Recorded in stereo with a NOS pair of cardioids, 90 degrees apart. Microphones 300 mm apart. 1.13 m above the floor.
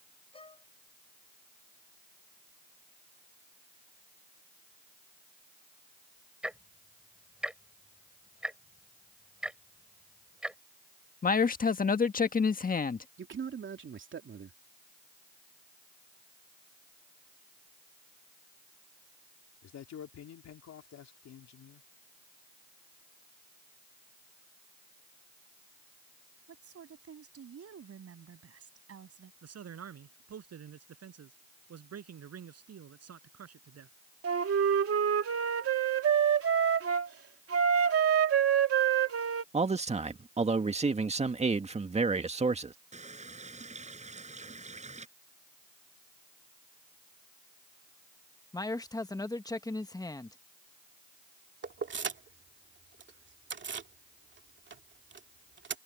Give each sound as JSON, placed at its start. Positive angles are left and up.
{"t": 0.3, "sound": "a violin", "azimuth_deg": 20}
{"t": 6.4, "sound": "ticking", "azimuth_deg": -5}
{"t": 11.2, "sound": "a man speaking", "azimuth_deg": 30}
{"t": 13.2, "sound": "a man speaking", "azimuth_deg": -40}
{"t": 19.6, "sound": "a man speaking", "azimuth_deg": 60}
{"t": 26.5, "sound": "a woman speaking", "azimuth_deg": -50}
{"t": 29.4, "sound": "a man speaking", "azimuth_deg": -55}
{"t": 34.2, "sound": "a flute", "azimuth_deg": -50}
{"t": 39.5, "sound": "a man speaking", "azimuth_deg": -20}
{"t": 42.9, "sound": "a running tap", "azimuth_deg": -25}
{"t": 48.5, "sound": "a man speaking", "azimuth_deg": 10}
{"t": 51.6, "sound": "keys jangling", "azimuth_deg": -40}